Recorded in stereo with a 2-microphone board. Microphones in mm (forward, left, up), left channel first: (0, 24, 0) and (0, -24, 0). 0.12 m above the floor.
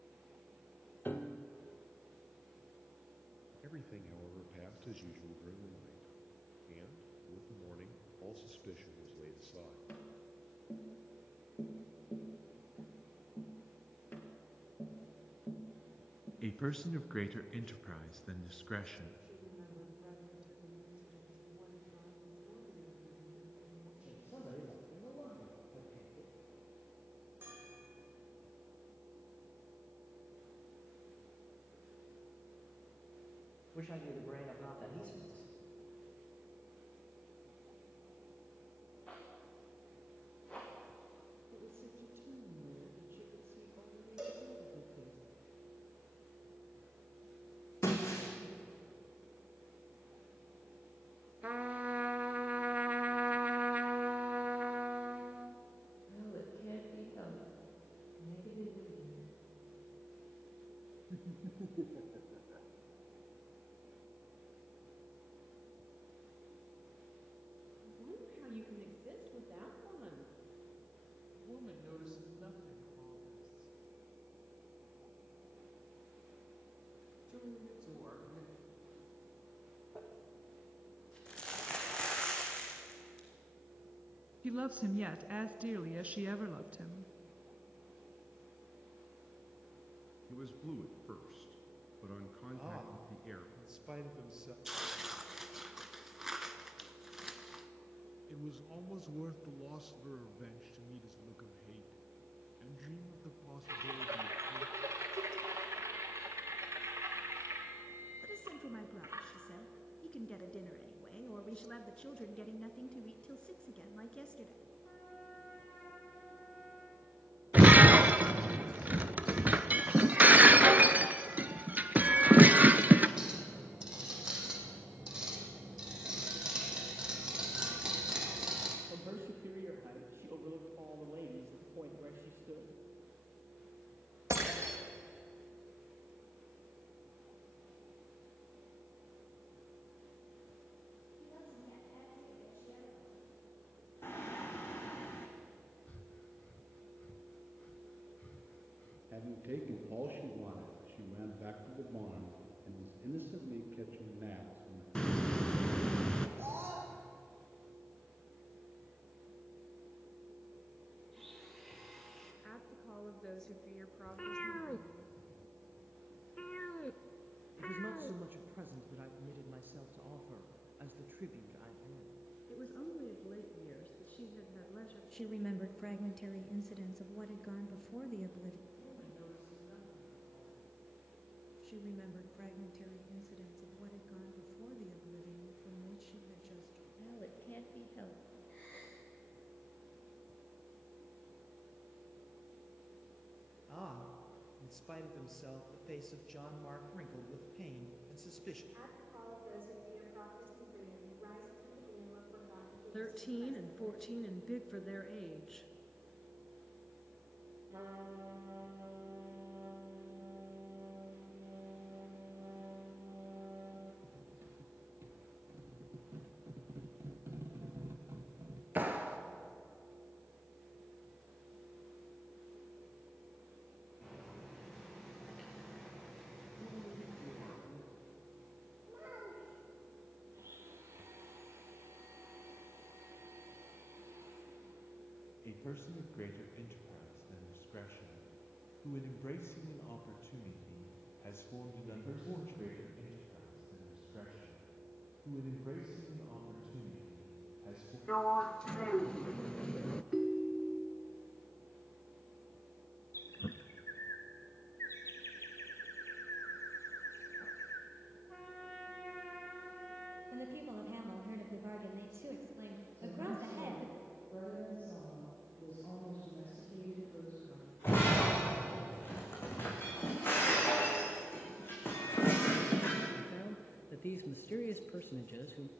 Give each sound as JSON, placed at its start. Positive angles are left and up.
{"t": 1.1, "sound": "a piano", "side_deg": 45, "distance_m": 1.7}
{"t": 3.6, "sound": "a man speaking", "side_deg": -5, "distance_m": 2.0}
{"t": 9.9, "sound": "tapping", "side_deg": 40, "distance_m": 3.0}
{"t": 16.4, "sound": "a man speaking", "side_deg": 10, "distance_m": 1.3}
{"t": 19.2, "sound": "a woman speaking", "side_deg": -20, "distance_m": 5.0}
{"t": 24.1, "sound": "a man speaking", "side_deg": 55, "distance_m": 4.0}
{"t": 27.4, "sound": "a bell", "side_deg": -45, "distance_m": 4.0}
{"t": 33.7, "sound": "a man speaking", "side_deg": 25, "distance_m": 6.5}
{"t": 39.1, "sound": "a zipper", "side_deg": 25, "distance_m": 6.0}
{"t": 41.5, "sound": "a woman speaking", "side_deg": -55, "distance_m": 4.0}
{"t": 44.2, "sound": "a cowbell", "side_deg": -15, "distance_m": 7.0}
{"t": 47.8, "sound": "breaking glass", "side_deg": 80, "distance_m": 4.5}
{"t": 51.4, "sound": "a trumpet", "side_deg": -30, "distance_m": 1.3}
{"t": 56.1, "sound": "a woman speaking", "side_deg": 65, "distance_m": 7.5}
{"t": 61.1, "sound": "laughter", "side_deg": -40, "distance_m": 1.8}
{"t": 67.8, "sound": "a woman speaking", "side_deg": -25, "distance_m": 4.0}
{"t": 71.4, "sound": "a woman speaking", "side_deg": -15, "distance_m": 3.5}
{"t": 77.3, "sound": "a man speaking", "side_deg": -20, "distance_m": 6.0}
{"t": 80.0, "sound": "crumpling", "side_deg": 20, "distance_m": 4.0}
{"t": 84.4, "sound": "a woman speaking", "side_deg": -30, "distance_m": 1.2}
{"t": 90.3, "sound": "a man speaking", "side_deg": 0, "distance_m": 1.6}
{"t": 92.5, "sound": "a man speaking", "side_deg": -15, "distance_m": 2.5}
{"t": 94.7, "sound": "tearing paper", "side_deg": -10, "distance_m": 1.5}
{"t": 98.3, "sound": "a man speaking", "side_deg": -5, "distance_m": 1.1}
{"t": 103.7, "sound": "typing on a keyboard", "side_deg": -85, "distance_m": 3.5}
{"t": 108.2, "sound": "a woman speaking", "side_deg": 20, "distance_m": 1.4}
{"t": 114.8, "sound": "a trumpet", "side_deg": 55, "distance_m": 5.5}
{"t": 117.5, "sound": "breaking glass", "side_deg": -35, "distance_m": 0.9}
{"t": 123.2, "sound": "a clink", "side_deg": -15, "distance_m": 4.0}
{"t": 128.9, "sound": "a man speaking", "side_deg": -60, "distance_m": 3.5}
{"t": 134.3, "sound": "breaking glass", "side_deg": -80, "distance_m": 3.5}
{"t": 141.2, "sound": "a woman speaking", "side_deg": 85, "distance_m": 9.0}
{"t": 144.0, "sound": "singing", "side_deg": 50, "distance_m": 3.0}
{"t": 145.9, "sound": "breathing", "side_deg": 35, "distance_m": 1.0}
{"t": 149.1, "sound": "a man speaking", "side_deg": -45, "distance_m": 3.0}
{"t": 154.9, "sound": "a hiss", "side_deg": 15, "distance_m": 1.8}
{"t": 156.4, "sound": "a scream", "side_deg": -55, "distance_m": 7.0}
{"t": 161.1, "sound": "a blender", "side_deg": 5, "distance_m": 3.5}
{"t": 162.4, "sound": "a woman speaking", "side_deg": 10, "distance_m": 1.8}
{"t": 164.1, "sound": "a cat meowing", "side_deg": 25, "distance_m": 0.8}
{"t": 167.6, "sound": "a woman speaking", "side_deg": -45, "distance_m": 2.0}
{"t": 172.5, "sound": "a woman speaking", "side_deg": 30, "distance_m": 1.8}
{"t": 175.1, "sound": "a woman speaking", "side_deg": 5, "distance_m": 1.9}
{"t": 178.7, "sound": "a woman speaking", "side_deg": 55, "distance_m": 7.0}
{"t": 181.6, "sound": "a woman speaking", "side_deg": -5, "distance_m": 2.5}
{"t": 187.0, "sound": "a woman speaking", "side_deg": 45, "distance_m": 2.5}
{"t": 188.5, "sound": "a gasp", "side_deg": 30, "distance_m": 5.5}
{"t": 193.7, "sound": "a man speaking", "side_deg": 5, "distance_m": 2.5}
{"t": 198.7, "sound": "a woman speaking", "side_deg": -45, "distance_m": 8.0}
{"t": 202.9, "sound": "a woman speaking", "side_deg": 10, "distance_m": 1.7}
{"t": 207.7, "sound": "a trumpet", "side_deg": -60, "distance_m": 2.5}
{"t": 214.0, "sound": "cutlery clinking", "side_deg": -65, "distance_m": 1.8}
{"t": 218.8, "sound": "a clap", "side_deg": -40, "distance_m": 2.0}
{"t": 224.0, "sound": "boiling", "side_deg": 10, "distance_m": 6.5}
{"t": 226.6, "sound": "a man speaking", "side_deg": 55, "distance_m": 8.0}
{"t": 228.9, "sound": "a child speaking", "side_deg": -30, "distance_m": 5.0}
{"t": 230.3, "sound": "a blender", "side_deg": -70, "distance_m": 2.5}
{"t": 235.4, "sound": "a man speaking", "side_deg": 60, "distance_m": 3.0}
{"t": 241.8, "sound": "a man speaking", "side_deg": -20, "distance_m": 4.5}
{"t": 248.1, "sound": "a sliding door", "side_deg": 20, "distance_m": 0.8}
{"t": 250.1, "sound": "a ringtone", "side_deg": -5, "distance_m": 0.9}
{"t": 253.1, "sound": "a bird", "side_deg": 75, "distance_m": 1.2}
{"t": 258.3, "sound": "a trumpet", "side_deg": 15, "distance_m": 9.0}
{"t": 260.3, "sound": "a woman speaking", "side_deg": -60, "distance_m": 4.0}
{"t": 263.0, "sound": "a woman speaking", "side_deg": 35, "distance_m": 6.5}
{"t": 267.8, "sound": "breaking glass", "side_deg": 50, "distance_m": 5.5}
{"t": 273.1, "sound": "a man speaking", "side_deg": 45, "distance_m": 1.8}